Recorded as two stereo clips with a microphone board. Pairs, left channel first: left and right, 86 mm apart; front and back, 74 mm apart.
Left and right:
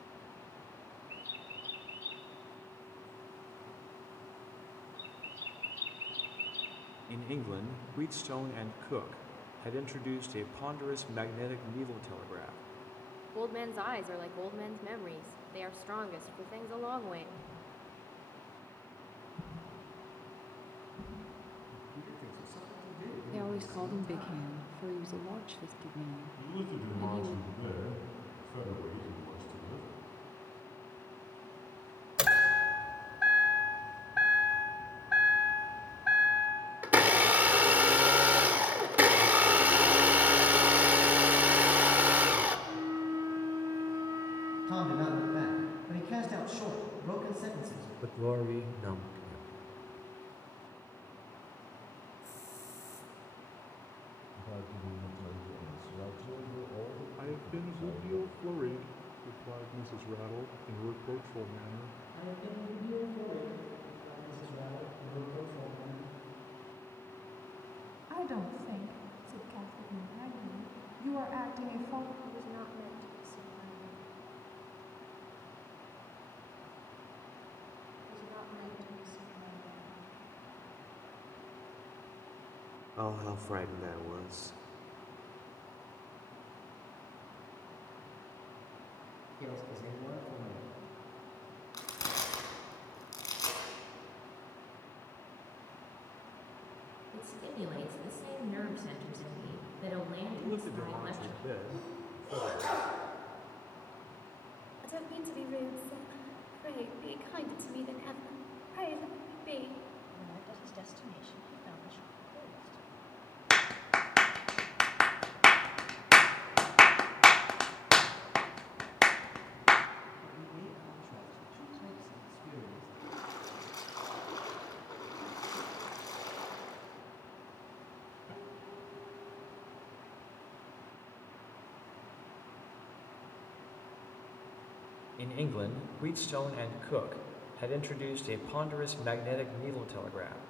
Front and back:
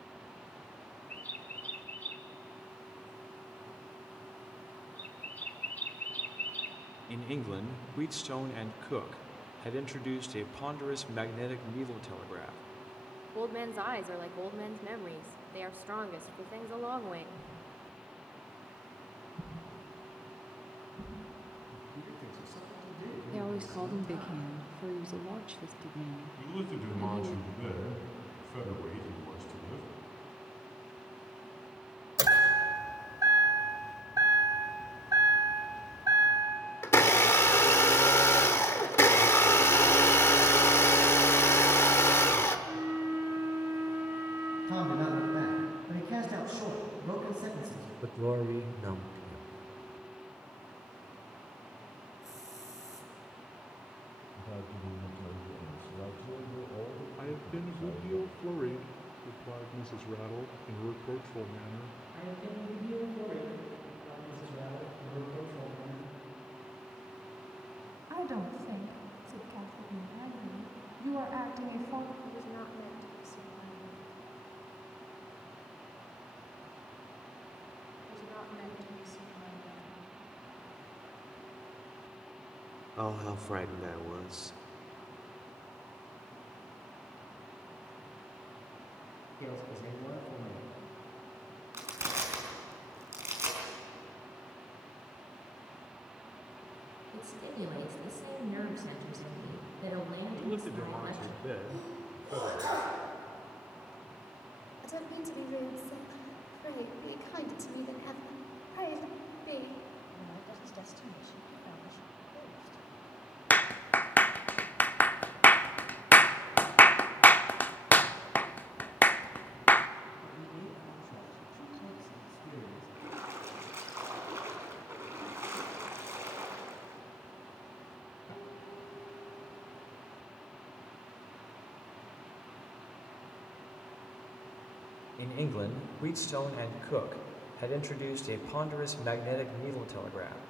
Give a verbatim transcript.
In England, Wheatstone and Cooke had introduced a ponderous magnetic needle telegraph. Old men's eyes are like old men's memories. They are strongest for things a long way. They always called him Big Hand, for he was a large-fisted man. He lifted him onto the bed, featherweight he was to live. Tom did not look back, but he cast out short, broken sentences. The glory numbed him. I have been a good deal flurried, replied Missus Rattle in a reproachful manner. I have been a good deal flurried, replied Missus Rattle in a reproachful manner. I don't think, said Catherine angrily, you are acting a part that was not meant to be so violent. It was not meant to be so violent. Oh, how frightened I was. It stimulates the same nerve centers in me that a landing slide electric bed. I don't mean to be rude, sir. Pray be kinder to me than ever. Pray let me be. Arrived at his destination, he found the ship closed. In England, Wheatstone and Cooke had introduced a ponderous magnetic needle telegraph.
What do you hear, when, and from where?
1.1 s a bird: 55° right, 1.5 m
7.1 s a man speaking: 95° right, 0.8 m
13.3 s a woman speaking: 140° right, 0.8 m
17.4 s a whoosh: 165° right, 7 m
21.7 s a man speaking: 145° right, 4 m
23.3 s a woman speaking: 135° right, 0.7 m
26.4 s a man speaking: 90° left, 4 m
32.2 s a chime: 165° right, 2.5 m
36.8 s a blender: 30° right, 1.4 m
42.7 s a flute: 130° right, 3.5 m
44.7 s a man speaking: 170° right, 4 m
48.0 s a man speaking: 145° right, 1.3 m
52.2 s a hiss: 35° left, 4.5 m
54.4 s a man speaking: 55° left, 2 m
57.2 s a man speaking: 60° right, 1.0 m
62.1 s a man speaking: 115° left, 10 m
68.1 s a woman speaking: 140° right, 3 m
72.2 s a woman speaking: 35° right, 2 m
78.0 s a woman speaking: 90° right, 3.5 m
83.0 s a man speaking: 100° right, 1.2 m
89.4 s a man speaking: 45° left, 4.5 m
91.7 s crushing: 130° left, 4.5 m
97.1 s a woman speaking: 155° right, 6 m
100.3 s a man speaking: 115° right, 1.5 m
101.7 s a sneeze: 170° left, 10 m
104.8 s a woman speaking: 25° left, 2.5 m
110.1 s a woman speaking: 15° left, 2.5 m
113.5 s a clap: 20° left, 0.5 m
120.2 s a man speaking: 15° left, 3.5 m
123.0 s a splash: 130° left, 3 m
128.3 s a guitar: 30° left, 3.5 m
135.2 s a man speaking: 30° left, 1.6 m